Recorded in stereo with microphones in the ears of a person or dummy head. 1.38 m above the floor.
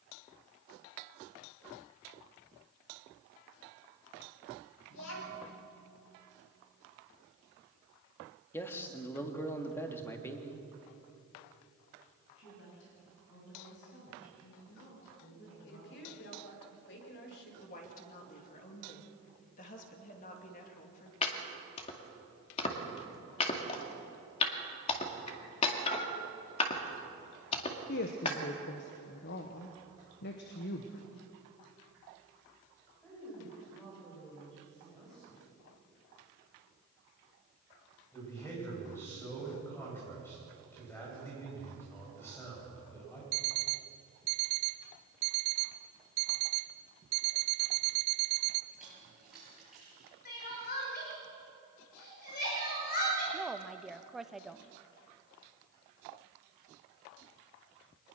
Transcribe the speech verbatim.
Yes, and the little girl on the bed is my baby. The wife did not leave her own room. The husband had not been at home for He has the safest bed, all right, next to you. The behavior was so in contrast to that of the Indians on the Sound that I No, my dear, of course I don't.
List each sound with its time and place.
4.9 s a child speaking: 75° left (ahead or behind), 8 m
8.5 s a man speaking: 10° left (ahead or behind), 2 m
12.3 s a woman speaking: 65° left (ahead or behind), 10 m
15.7 s a woman speaking: 65° left (ahead or behind), 4 m
17.6 s a woman speaking: 45° left (ahead or behind), 2.5 m
21.2 s chopping: 35° left (ahead or behind), 2 m
27.9 s a woman speaking: 55° left (ahead or behind), 1.1 m
33.0 s a woman speaking: 5° left (ahead or behind), 7.5 m
38.1 s a man speaking: 15° left (ahead or behind), 8 m
43.3 s an alarm clock: 35° right (ahead or behind), 0.5 m
48.7 s a dropped coin: centre (ahead or behind), 8.5 m
50.2 s crying: 50° left (ahead or behind), 5.5 m
53.3 s a woman speaking: 5° right (ahead or behind), 0.9 m